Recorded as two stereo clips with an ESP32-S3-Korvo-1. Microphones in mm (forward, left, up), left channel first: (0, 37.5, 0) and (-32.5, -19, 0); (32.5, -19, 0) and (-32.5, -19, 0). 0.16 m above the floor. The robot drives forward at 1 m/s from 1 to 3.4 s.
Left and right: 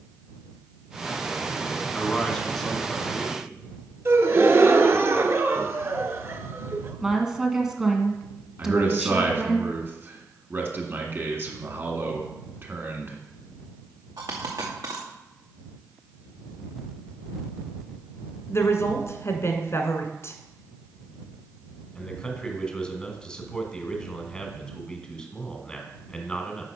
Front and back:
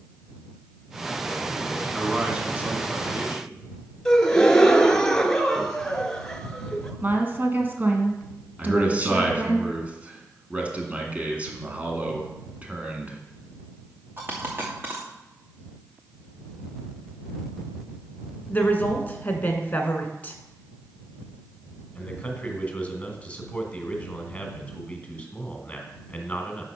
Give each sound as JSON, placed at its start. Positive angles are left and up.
{"t": 1.9, "sound": "a man speaking", "azimuth_deg": 105, "distance_m": 1.6}
{"t": 4.0, "sound": "a gasp", "azimuth_deg": -80, "distance_m": 0.9}
{"t": 7.0, "sound": "a woman speaking", "azimuth_deg": 165, "distance_m": 1.6}
{"t": 8.6, "sound": "a man speaking", "azimuth_deg": -130, "distance_m": 1.9}
{"t": 14.2, "sound": "a dropped coin", "azimuth_deg": -125, "distance_m": 2.5}
{"t": 18.5, "sound": "a woman speaking", "azimuth_deg": 50, "distance_m": 1.4}
{"t": 21.9, "sound": "a man speaking", "azimuth_deg": 10, "distance_m": 1.5}